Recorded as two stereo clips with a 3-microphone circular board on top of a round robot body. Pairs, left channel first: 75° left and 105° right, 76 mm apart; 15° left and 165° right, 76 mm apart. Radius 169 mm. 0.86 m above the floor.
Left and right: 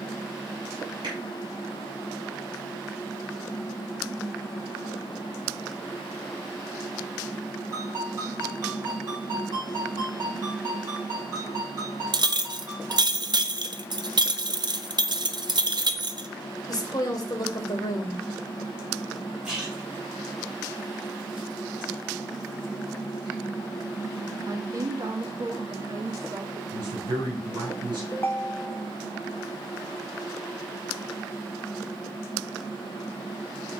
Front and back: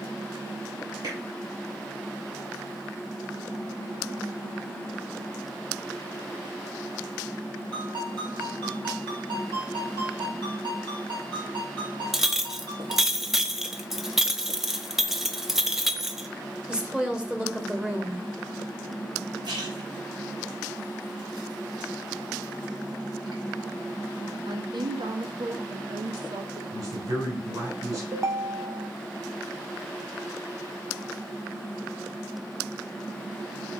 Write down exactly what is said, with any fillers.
He spoils the look of the room. It's the very blackness.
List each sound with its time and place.
1.0 s a finger snap: 130° right, 4.5 m
7.7 s a ringtone: 150° right, 3.5 m
12.1 s a clink: 80° right, 0.6 m
16.7 s a woman speaking: 115° left, 2 m
19.4 s a splash: 175° left, 3 m
24.5 s a woman speaking: 150° right, 1.1 m
26.7 s a man speaking: 125° right, 5 m
28.1 s a ringtone: 140° left, 0.9 m